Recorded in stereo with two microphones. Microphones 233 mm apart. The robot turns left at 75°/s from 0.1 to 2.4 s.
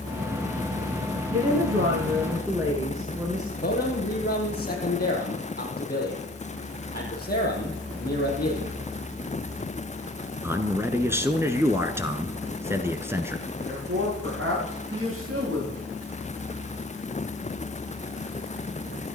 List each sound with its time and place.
1.3 s a woman speaking: 90° right, 9 m; by 3.5 s 175° right, 9 m
3.6 s a man speaking: 40° left (ahead or behind), 6 m
10.4 s a man speaking: 10° right (ahead or behind), 1.2 m
13.6 s a man speaking: 60° right (ahead or behind), 9 m